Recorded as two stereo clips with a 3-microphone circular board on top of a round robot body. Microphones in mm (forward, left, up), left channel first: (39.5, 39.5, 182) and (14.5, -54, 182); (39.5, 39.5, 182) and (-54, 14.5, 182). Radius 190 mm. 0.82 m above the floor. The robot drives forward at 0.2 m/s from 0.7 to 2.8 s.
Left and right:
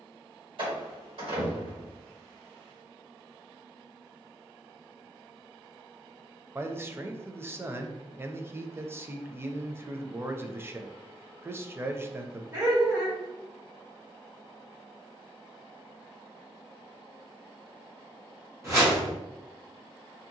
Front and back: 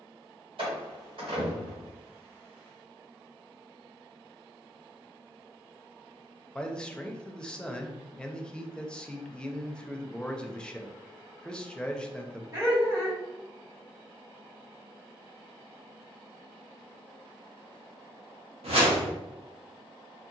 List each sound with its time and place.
0.6 s a door slam: 135° right, 1.8 m; by 1.9 s 140° right, 2 m
6.5 s a man speaking: 60° right, 0.6 m
12.5 s laughter: 130° right, 1.2 m
18.6 s a whoosh: 165° right, 1.1 m